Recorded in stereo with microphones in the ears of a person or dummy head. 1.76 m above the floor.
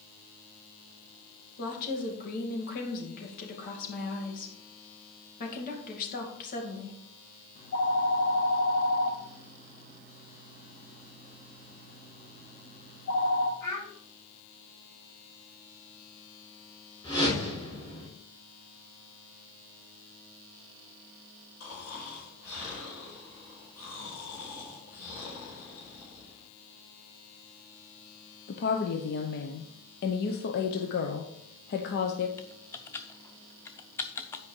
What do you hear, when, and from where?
1.6 s a woman speaking: 50° left (ahead or behind), 2.5 m
7.5 s a phone ringing: 50° left (ahead or behind), 2.5 m
13.6 s a child speaking: 40° left (ahead or behind), 5 m
17.0 s a whoosh: 30° left (ahead or behind), 4 m
21.6 s snoring: 80° left, 5 m
28.5 s a woman speaking: 60° left (ahead or behind), 0.9 m
32.4 s typing on a keyboard: 15° left (ahead or behind), 0.6 m